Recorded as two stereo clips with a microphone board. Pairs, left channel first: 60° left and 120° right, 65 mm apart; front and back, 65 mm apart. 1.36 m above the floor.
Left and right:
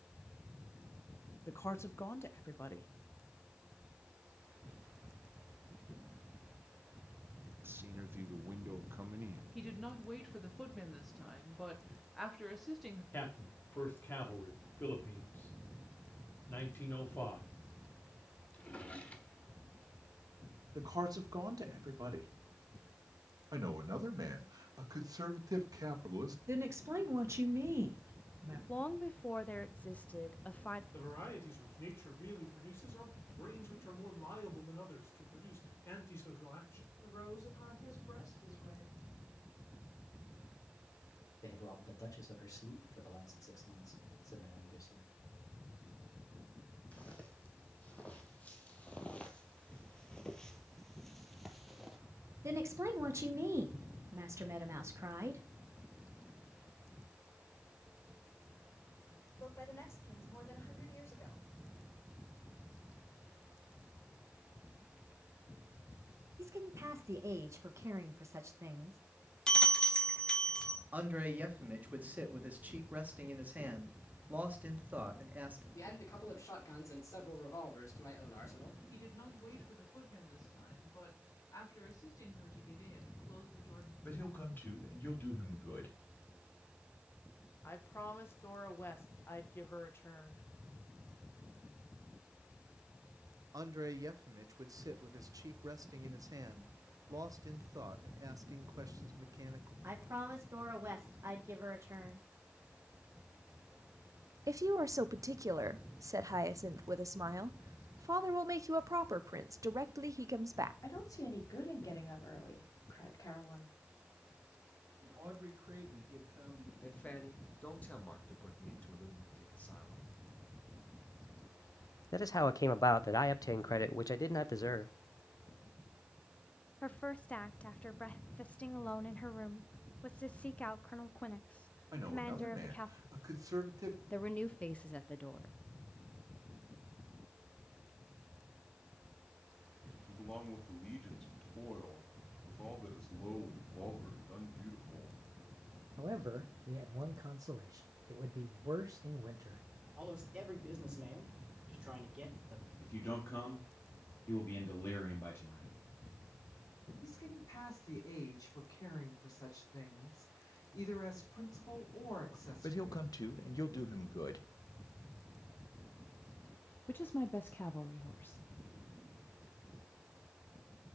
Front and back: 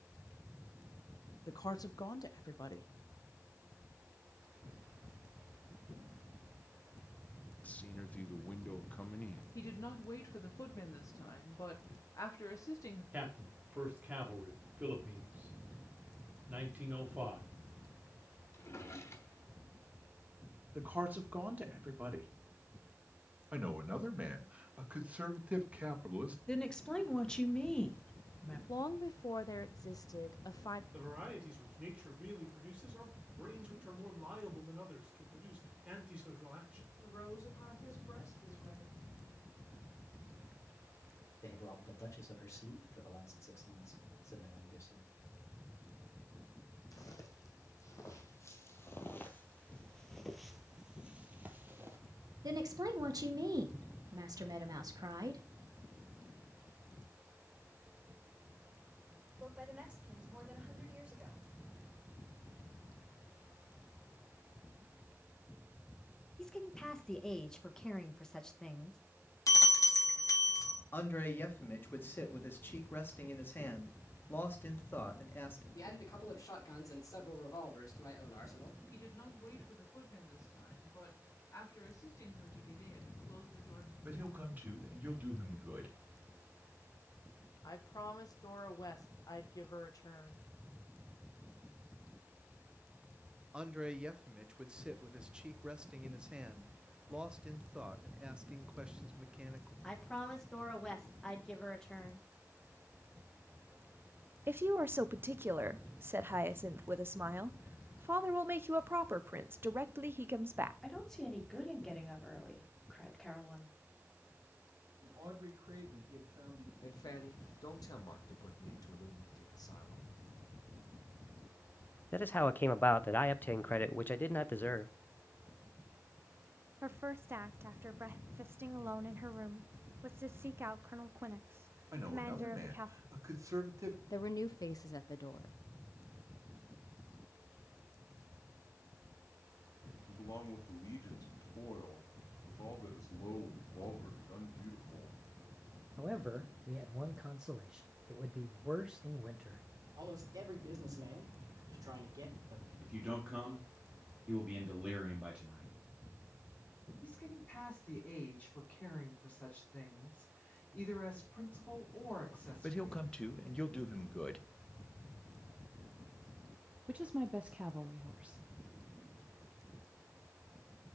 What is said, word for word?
The cards have gone to everybody. Seen her through the window coming in. He did not wait for the footmen this time, but after assisting Captain, First Cavalry, Philippines, nineteen oh five. The cards have gone to everybody. I know another man, a conservative capitalist. Then explain what you mean. Long before there existed a fight. The varieties which nature really produces are brains which are more malleable than others to produce antisocial action. The rose upon his breast is weathered. They had robbed the Duchess of her seat for the last six months, said Madame Goesler. Then explain what you mean, Master Meadowmouse cried. Built by the Mexicans more than a hundred years ago. He's getting past the age for caring for such things. Andrei Yefimych would sit with his cheek resting in his hand, lost in thought, and asked, "We added a couple of shotguns and several revolvers to my own arsenal." He did not wait for the footmen this time, but after assisting her to get in, closed the door. But he'll come too, and you'll do him good. I promised Nora West I'd give her a turn. Andrei Yefimych would sit with his cheek resting in his hand, lost in thought and asking questions mechanically. I promised Nora West I'd give her a turn. If you are so particular, said Hyacinth with a smile, Father will make you a proper prince directly he comes back. I don't see any good in getting up early, cried Caroline. Audrey Craven, he had found you. And Fanny, don't tell Mark to put me into a lunatic asylum. That is how it came about that I obtained credit which I did not deserve. Her first act after breakfasting alone in her room was to seek out Colonel Quinnox, I know commander of the castle. A conservative. There were new faces at the door. You belong with the legions of toil, with all that is low, vulgar, and unbeautiful. However, we had one consolation. It would be worse in winter. Almost every businessman is trying to get them. If you don't come, he will be in delirium by tonight. He's getting past the age for caring for such things, either as principal or accessory. But he'll come too, and you'll do him good. Which is my best cavalry horse?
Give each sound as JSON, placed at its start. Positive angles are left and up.
{"t": 1.5, "sound": "a woman speaking", "azimuth_deg": 15, "distance_m": 0.7}
{"t": 7.6, "sound": "a man speaking", "azimuth_deg": -70, "distance_m": 0.9}
{"t": 9.6, "sound": "a woman speaking", "azimuth_deg": -30, "distance_m": 1.1}
{"t": 13.1, "sound": "a man speaking", "azimuth_deg": 115, "distance_m": 3.0}
{"t": 18.5, "sound": "a drawer", "azimuth_deg": 5, "distance_m": 1.2}
{"t": 20.8, "sound": "a woman speaking", "azimuth_deg": -115, "distance_m": 1.7}
{"t": 23.5, "sound": "a man speaking", "azimuth_deg": -110, "distance_m": 1.4}
{"t": 26.5, "sound": "a woman speaking", "azimuth_deg": -80, "distance_m": 1.4}
{"t": 28.7, "sound": "a woman speaking", "azimuth_deg": -5, "distance_m": 0.6}
{"t": 30.9, "sound": "a man speaking", "azimuth_deg": 105, "distance_m": 5.5}
{"t": 37.0, "sound": "a woman speaking", "azimuth_deg": 40, "distance_m": 6.0}
{"t": 41.4, "sound": "a man speaking", "azimuth_deg": 45, "distance_m": 3.5}
{"t": 46.9, "sound": "footsteps", "azimuth_deg": -5, "distance_m": 2.5}
{"t": 52.4, "sound": "a woman speaking", "azimuth_deg": -165, "distance_m": 1.7}
{"t": 59.4, "sound": "a woman speaking", "azimuth_deg": 105, "distance_m": 6.0}
{"t": 66.4, "sound": "a woman speaking", "azimuth_deg": -80, "distance_m": 1.5}
{"t": 69.5, "sound": "a bell", "azimuth_deg": -15, "distance_m": 1.1}
{"t": 70.9, "sound": "a man speaking", "azimuth_deg": -55, "distance_m": 1.9}
{"t": 75.7, "sound": "a man speaking", "azimuth_deg": 25, "distance_m": 3.5}
{"t": 78.9, "sound": "a woman speaking", "azimuth_deg": 35, "distance_m": 5.5}
{"t": 84.0, "sound": "a man speaking", "azimuth_deg": 115, "distance_m": 5.0}
{"t": 87.6, "sound": "a woman speaking", "azimuth_deg": 10, "distance_m": 1.4}
{"t": 93.5, "sound": "a man speaking", "azimuth_deg": -105, "distance_m": 1.0}
{"t": 99.8, "sound": "a woman speaking", "azimuth_deg": -80, "distance_m": 1.5}
{"t": 104.5, "sound": "a woman speaking", "azimuth_deg": -130, "distance_m": 0.7}
{"t": 110.8, "sound": "a woman speaking", "azimuth_deg": 85, "distance_m": 2.5}
{"t": 115.0, "sound": "a man speaking", "azimuth_deg": -160, "distance_m": 3.0}
{"t": 116.8, "sound": "a man speaking", "azimuth_deg": -5, "distance_m": 2.0}
{"t": 122.1, "sound": "a man speaking", "azimuth_deg": 55, "distance_m": 0.6}
{"t": 126.8, "sound": "a woman speaking", "azimuth_deg": 130, "distance_m": 0.6}
{"t": 131.9, "sound": "a man speaking", "azimuth_deg": -145, "distance_m": 2.0}
{"t": 134.1, "sound": "a woman speaking", "azimuth_deg": -10, "distance_m": 0.7}
{"t": 140.1, "sound": "a man speaking", "azimuth_deg": -20, "distance_m": 2.0}
{"t": 146.0, "sound": "a man speaking", "azimuth_deg": -100, "distance_m": 0.8}
{"t": 150.0, "sound": "a man speaking", "azimuth_deg": 165, "distance_m": 3.5}
{"t": 152.8, "sound": "a man speaking", "azimuth_deg": 105, "distance_m": 2.5}
{"t": 157.0, "sound": "a woman speaking", "azimuth_deg": 65, "distance_m": 4.5}
{"t": 162.6, "sound": "a man speaking", "azimuth_deg": 75, "distance_m": 1.0}
{"t": 166.9, "sound": "a woman speaking", "azimuth_deg": 110, "distance_m": 0.6}